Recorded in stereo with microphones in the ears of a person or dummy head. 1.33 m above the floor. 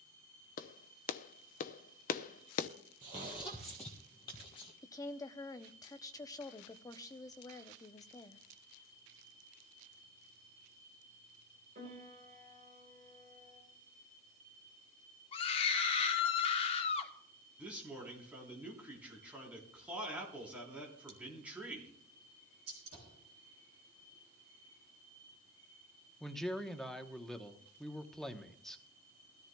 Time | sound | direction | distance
0.6 | a clap | 45° left (ahead or behind) | 0.7 m
3.0 | footsteps | 20° right (ahead or behind) | 1.4 m
4.8 | a woman speaking | 20° left (ahead or behind) | 0.7 m
11.8 | a piano | 50° right (ahead or behind) | 5.5 m
15.3 | a scream | 30° left (ahead or behind) | 0.8 m
17.6 | a man speaking | 10° right (ahead or behind) | 3.5 m
21.1 | chewing | 45° right (ahead or behind) | 1.2 m
22.7 | a gunshot | 55° right (ahead or behind) | 5 m
26.2 | a man speaking | 5° left (ahead or behind) | 1.0 m